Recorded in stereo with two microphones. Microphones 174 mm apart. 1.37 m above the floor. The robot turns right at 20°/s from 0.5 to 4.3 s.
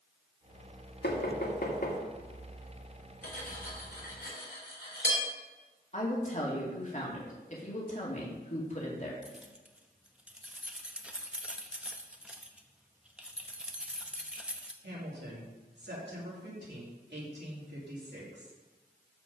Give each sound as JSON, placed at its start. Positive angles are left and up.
{"t": 1.0, "sound": "knocking", "side_deg": 75, "distance_m": 2.0}
{"t": 3.2, "sound": "cutlery clinking", "side_deg": 50, "distance_m": 3.5}
{"t": 5.9, "sound": "a woman speaking", "side_deg": 45, "distance_m": 2.0}
{"t": 9.2, "sound": "keys jangling", "side_deg": -5, "distance_m": 0.8}
{"t": 14.8, "sound": "a woman speaking", "side_deg": -80, "distance_m": 3.0}